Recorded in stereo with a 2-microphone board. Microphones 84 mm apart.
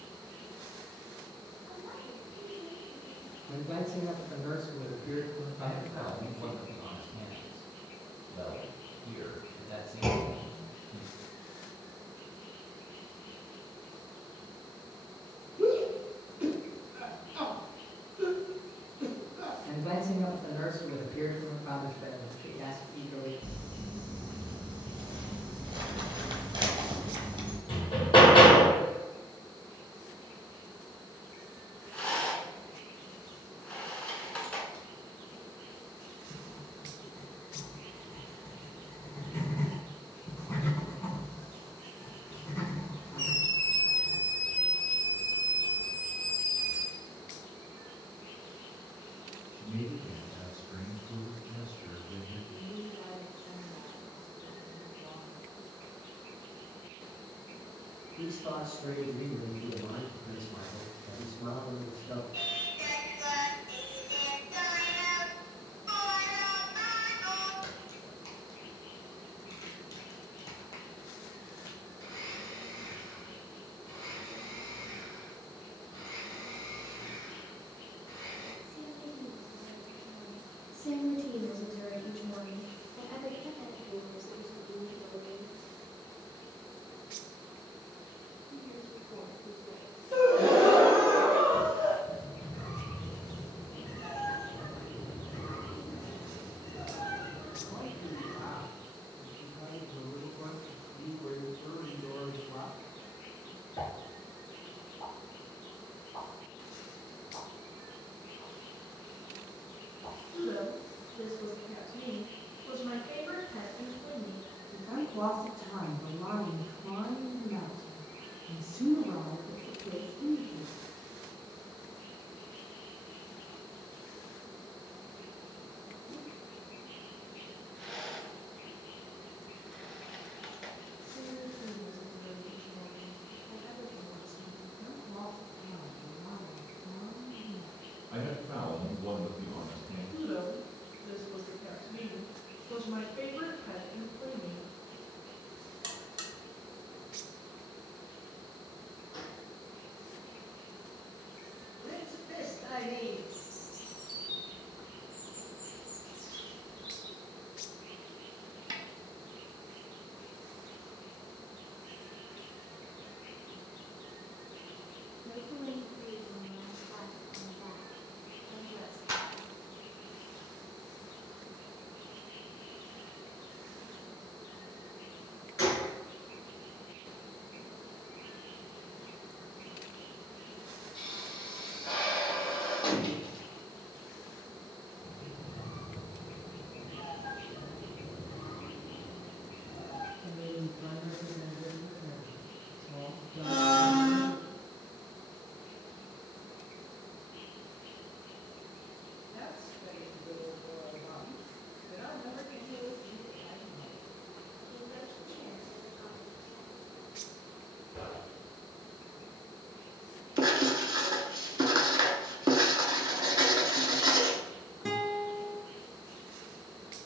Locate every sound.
1.6 s a woman speaking: 5° left (ahead or behind), 1.9 m
3.5 s a man speaking: 5° left (ahead or behind), 1.4 m
5.6 s a man speaking: 30° right (ahead or behind), 1.5 m
10.0 s a clunk: 5° left (ahead or behind), 0.6 m
15.6 s a shout: 15° right (ahead or behind), 1.2 m
19.6 s a man speaking: 30° left (ahead or behind), 1.8 m
23.4 s crumpling: 65° right (ahead or behind), 0.9 m
27.7 s hammering: 80° left, 1.3 m
31.9 s a rattle: 15° left (ahead or behind), 0.9 m
36.3 s writing: 30° left (ahead or behind), 0.6 m
43.2 s a scream: 35° left (ahead or behind), 1.7 m
49.5 s a man speaking: 25° right (ahead or behind), 1.9 m
52.5 s a woman speaking: 40° left (ahead or behind), 1.7 m
58.2 s a man speaking: 35° left (ahead or behind), 1.6 m
62.3 s singing: 40° right (ahead or behind), 0.7 m
67.6 s a crack: 45° left (ahead or behind), 1.1 m
72.0 s a blender: 45° left (ahead or behind), 1.8 m
78.6 s a woman speaking: 10° right (ahead or behind), 1.7 m
80.7 s a woman speaking: 5° left (ahead or behind), 1.3 m
83.4 s a woman speaking: 10° right (ahead or behind), 1.5 m
88.5 s a woman speaking: centre (ahead or behind), 1.3 m
90.1 s a gasp: 30° right (ahead or behind), 1.5 m
92.0 s a squeak: 35° left (ahead or behind), 0.6 m
97.7 s a man speaking: 30° left (ahead or behind), 1.9 m
103.8 s a pop: 45° left (ahead or behind), 1.5 m
110.3 s a woman speaking: 30° left (ahead or behind), 1.4 m
114.7 s a woman speaking: 5° right (ahead or behind), 1.4 m
126.1 s a whoosh: 35° right (ahead or behind), 1.1 m
127.8 s a rattle: 5° left (ahead or behind), 0.5 m
131.0 s a woman speaking: 10° left (ahead or behind), 1.2 m
134.6 s a woman speaking: 55° left (ahead or behind), 1.8 m
138.1 s a man speaking: 25° right (ahead or behind), 1.6 m
140.1 s a woman speaking: 10° left (ahead or behind), 1.3 m
145.8 s a buzzer: 60° right (ahead or behind), 0.6 m
149.1 s a gunshot: 55° left (ahead or behind), 1.2 m
151.8 s a man speaking: 10° left (ahead or behind), 1.5 m
153.3 s a bird: 20° left (ahead or behind), 2.0 m
158.7 s a snare drum: 55° right (ahead or behind), 0.5 m
165.2 s a woman speaking: 20° right (ahead or behind), 1.2 m
169.1 s a clap: 40° right (ahead or behind), 1.0 m
175.6 s a gunshot: 40° left (ahead or behind), 1.2 m
180.9 s a pop: 65° left (ahead or behind), 1.2 m
185.0 s a squeak: 65° left (ahead or behind), 0.7 m
190.2 s a woman speaking: 30° right (ahead or behind), 1.4 m
193.4 s a blender: 75° right (ahead or behind), 0.8 m
199.3 s a woman speaking: 15° left (ahead or behind), 1.7 m
204.6 s a woman speaking: 40° left (ahead or behind), 1.9 m
207.9 s knocking: 10° right (ahead or behind), 1.8 m
210.4 s writing: 55° right (ahead or behind), 0.6 m
214.8 s a guitar: centre (ahead or behind), 0.7 m